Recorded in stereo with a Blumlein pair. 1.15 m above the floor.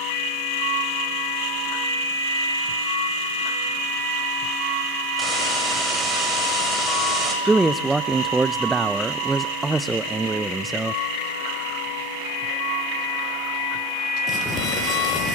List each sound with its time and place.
5.2 s a hiss: 10° right, 7 m
7.5 s a man speaking: 10° right, 0.6 m
14.3 s crumpling: 20° left, 6.5 m